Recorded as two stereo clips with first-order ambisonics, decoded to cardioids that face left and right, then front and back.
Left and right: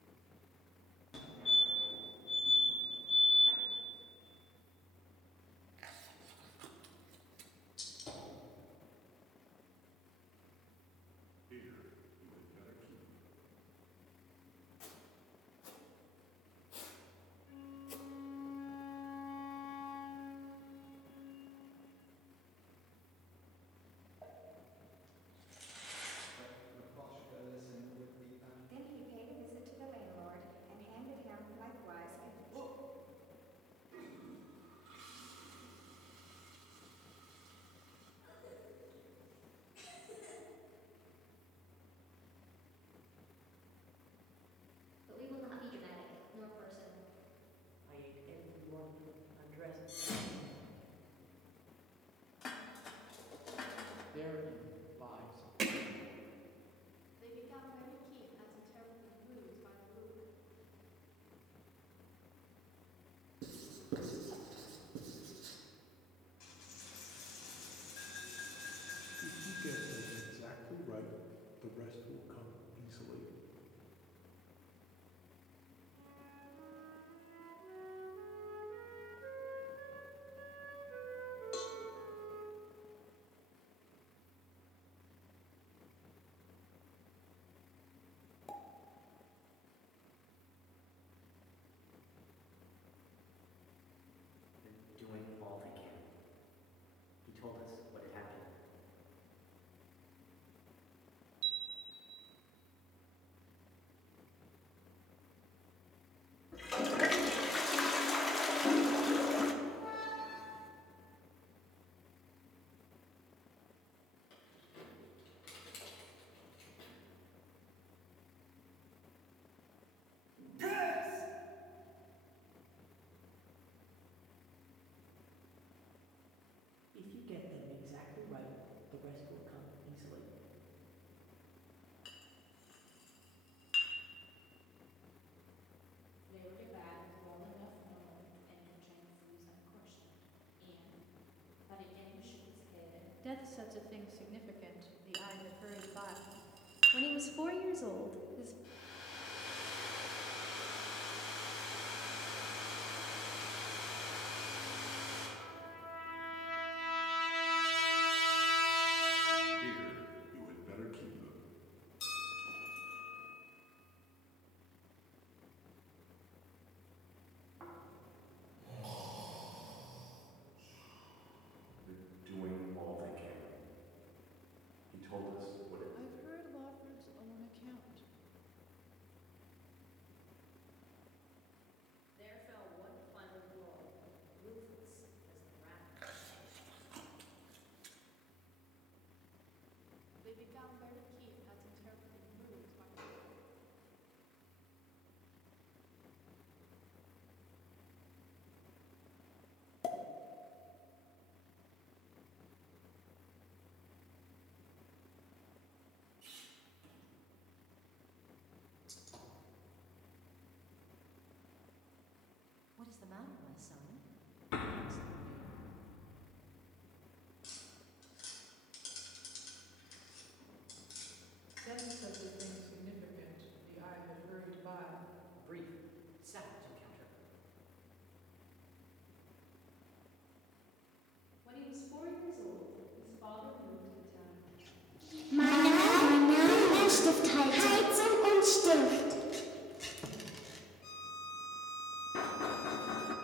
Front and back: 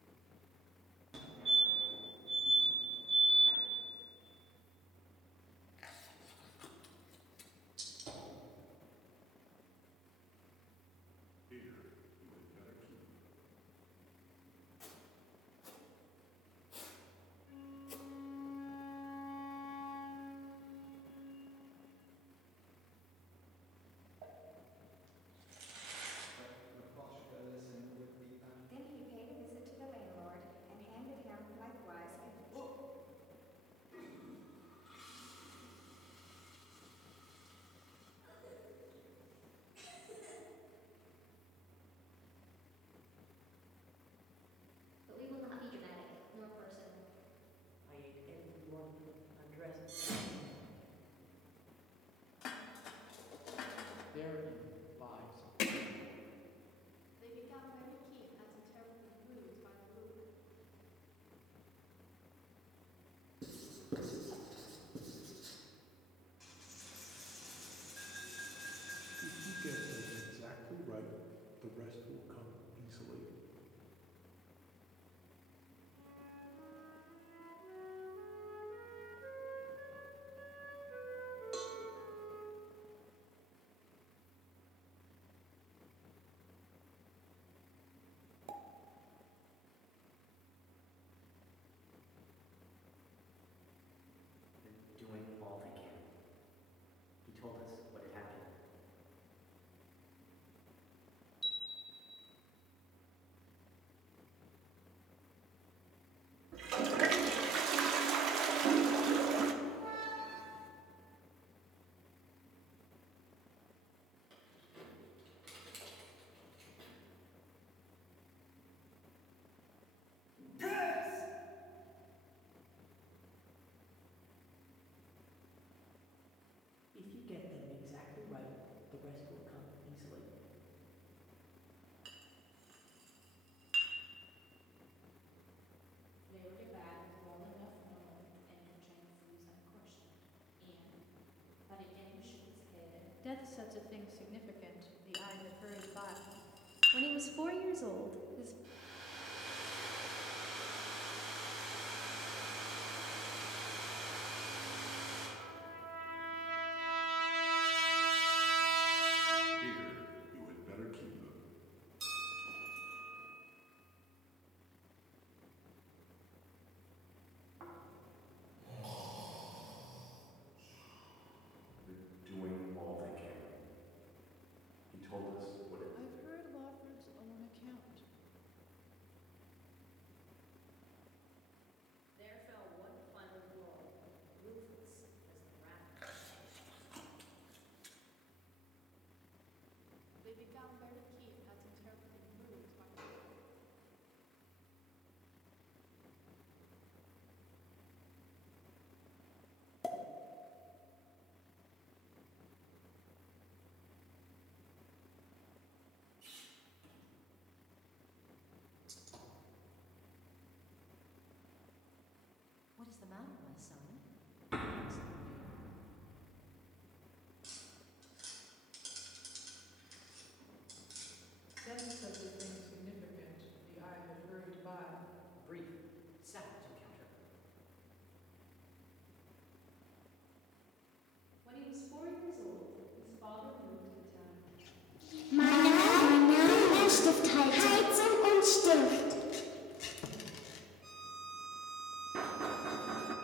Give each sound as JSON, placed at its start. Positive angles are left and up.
{"t": 1.1, "sound": "a fire alarm", "azimuth_deg": 135, "distance_m": 1.6}
{"t": 5.8, "sound": "chewing", "azimuth_deg": -65, "distance_m": 0.7}
{"t": 7.8, "sound": "a gunshot", "azimuth_deg": 145, "distance_m": 1.3}
{"t": 11.5, "sound": "a man speaking", "azimuth_deg": -120, "distance_m": 2.0}
{"t": 14.8, "sound": "footsteps", "azimuth_deg": 80, "distance_m": 2.5}
{"t": 17.5, "sound": "a flute", "azimuth_deg": 60, "distance_m": 0.8}
{"t": 24.2, "sound": "crumpling", "azimuth_deg": 180, "distance_m": 1.6}
{"t": 26.4, "sound": "a man speaking", "azimuth_deg": -175, "distance_m": 1.3}
{"t": 28.7, "sound": "a woman speaking", "azimuth_deg": -105, "distance_m": 1.8}
{"t": 32.5, "sound": "a shout", "azimuth_deg": -60, "distance_m": 1.7}
{"t": 33.9, "sound": "a toilet flushing", "azimuth_deg": -95, "distance_m": 1.8}
{"t": 38.2, "sound": "a cough", "azimuth_deg": 115, "distance_m": 2.5}
{"t": 45.1, "sound": "a woman speaking", "azimuth_deg": -175, "distance_m": 1.3}
{"t": 47.9, "sound": "a woman speaking", "azimuth_deg": -125, "distance_m": 2.0}
{"t": 49.9, "sound": "a thud", "azimuth_deg": 140, "distance_m": 1.7}
{"t": 52.4, "sound": "dishes clattering", "azimuth_deg": 35, "distance_m": 0.8}
{"t": 54.1, "sound": "a man speaking", "azimuth_deg": -5, "distance_m": 1.2}
{"t": 55.6, "sound": "hammering", "azimuth_deg": -30, "distance_m": 1.1}
{"t": 57.2, "sound": "a woman speaking", "azimuth_deg": 30, "distance_m": 1.0}
{"t": 63.4, "sound": "writing", "azimuth_deg": -120, "distance_m": 1.6}
{"t": 66.4, "sound": "a dropped coin", "azimuth_deg": 95, "distance_m": 1.7}
{"t": 69.2, "sound": "a man speaking", "azimuth_deg": 130, "distance_m": 0.7}
{"t": 75.9, "sound": "a flute", "azimuth_deg": -125, "distance_m": 0.9}
{"t": 81.5, "sound": "a cowbell", "azimuth_deg": 105, "distance_m": 0.9}
{"t": 88.5, "sound": "a pop", "azimuth_deg": 170, "distance_m": 0.6}
{"t": 94.6, "sound": "a man speaking", "azimuth_deg": 95, "distance_m": 1.9}
{"t": 101.4, "sound": "a chime", "azimuth_deg": -90, "distance_m": 0.7}
{"t": 106.5, "sound": "a toilet flushing", "azimuth_deg": 160, "distance_m": 0.5}
{"t": 109.6, "sound": "a squeak", "azimuth_deg": 160, "distance_m": 0.9}
{"t": 114.3, "sound": "keys jangling", "azimuth_deg": 125, "distance_m": 2.5}
{"t": 120.4, "sound": "a shout", "azimuth_deg": -70, "distance_m": 1.9}
{"t": 126.9, "sound": "a man speaking", "azimuth_deg": -90, "distance_m": 1.0}
{"t": 132.1, "sound": "a clink", "azimuth_deg": 140, "distance_m": 1.1}
{"t": 136.3, "sound": "a woman speaking", "azimuth_deg": 105, "distance_m": 1.3}
{"t": 143.2, "sound": "a woman speaking", "azimuth_deg": -45, "distance_m": 0.7}
{"t": 145.1, "sound": "a clink", "azimuth_deg": -80, "distance_m": 0.5}
{"t": 146.9, "sound": "a woman speaking", "azimuth_deg": 145, "distance_m": 0.6}
{"t": 148.6, "sound": "a hair dryer", "azimuth_deg": 125, "distance_m": 1.9}
{"t": 155.4, "sound": "a trumpet", "azimuth_deg": 170, "distance_m": 1.8}
{"t": 159.6, "sound": "a man speaking", "azimuth_deg": 110, "distance_m": 1.0}
{"t": 162.0, "sound": "a bell", "azimuth_deg": 125, "distance_m": 1.9}
{"t": 167.6, "sound": "snoring", "azimuth_deg": -150, "distance_m": 1.8}
{"t": 171.8, "sound": "a man speaking", "azimuth_deg": -100, "distance_m": 1.9}
{"t": 175.9, "sound": "a woman speaking", "azimuth_deg": 35, "distance_m": 0.6}
{"t": 182.2, "sound": "a woman speaking", "azimuth_deg": 160, "distance_m": 2.0}
{"t": 186.0, "sound": "chewing", "azimuth_deg": -105, "distance_m": 0.7}
{"t": 190.2, "sound": "a woman speaking", "azimuth_deg": -145, "distance_m": 0.9}
{"t": 193.0, "sound": "a gunshot", "azimuth_deg": 110, "distance_m": 3.0}
{"t": 199.8, "sound": "a pop", "azimuth_deg": 75, "distance_m": 0.7}
{"t": 206.2, "sound": "a squeak", "azimuth_deg": -145, "distance_m": 2.0}
{"t": 208.9, "sound": "a gunshot", "azimuth_deg": 180, "distance_m": 1.1}
{"t": 212.8, "sound": "a woman speaking", "azimuth_deg": -85, "distance_m": 0.7}
{"t": 214.5, "sound": "an explosion", "azimuth_deg": 100, "distance_m": 0.8}
{"t": 217.4, "sound": "tapping", "azimuth_deg": 120, "distance_m": 2.0}
{"t": 221.6, "sound": "a woman speaking", "azimuth_deg": -80, "distance_m": 2.5}
{"t": 225.4, "sound": "a man speaking", "azimuth_deg": -60, "distance_m": 1.9}
{"t": 231.4, "sound": "a woman speaking", "azimuth_deg": 125, "distance_m": 1.6}
{"t": 234.5, "sound": "a cupboard door", "azimuth_deg": 5, "distance_m": 0.7}
{"t": 240.8, "sound": "a violin", "azimuth_deg": 95, "distance_m": 1.0}
{"t": 242.1, "sound": "knocking", "azimuth_deg": 125, "distance_m": 0.6}